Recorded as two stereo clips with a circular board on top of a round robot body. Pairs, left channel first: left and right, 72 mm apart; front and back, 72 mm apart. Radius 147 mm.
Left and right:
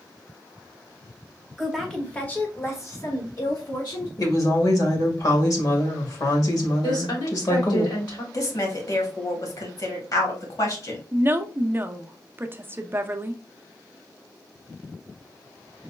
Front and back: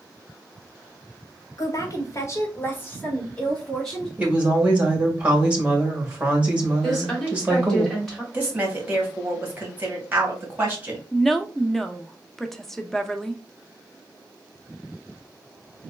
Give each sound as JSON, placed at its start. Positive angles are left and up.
{"t": 1.6, "sound": "a woman speaking", "azimuth_deg": -5, "distance_m": 1.6}
{"t": 4.2, "sound": "a woman speaking", "azimuth_deg": 110, "distance_m": 1.6}
{"t": 6.8, "sound": "a woman speaking", "azimuth_deg": 85, "distance_m": 2.5}
{"t": 8.3, "sound": "a woman speaking", "azimuth_deg": 115, "distance_m": 1.7}
{"t": 11.1, "sound": "a woman speaking", "azimuth_deg": -85, "distance_m": 0.7}